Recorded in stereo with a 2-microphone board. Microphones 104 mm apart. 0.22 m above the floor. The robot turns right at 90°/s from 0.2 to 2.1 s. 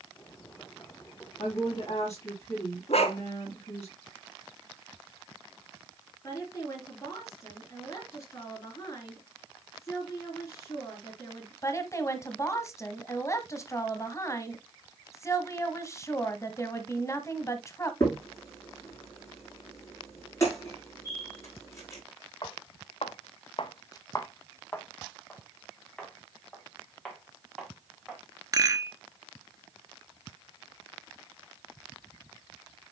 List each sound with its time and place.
1.4 s a woman speaking: 90° left, 5 m; by 3.9 s 155° left, 5 m
2.9 s a dog barking: 80° left, 1.0 m
6.2 s a woman speaking: 30° left (ahead or behind), 3 m
11.6 s a woman speaking: 30° left (ahead or behind), 1.2 m
18.0 s a crack: 30° left (ahead or behind), 7.5 m
22.4 s footsteps: 50° left (ahead or behind), 0.7 m; by 28.2 s centre (ahead or behind), 3.5 m
28.5 s a rattle: 30° right (ahead or behind), 0.7 m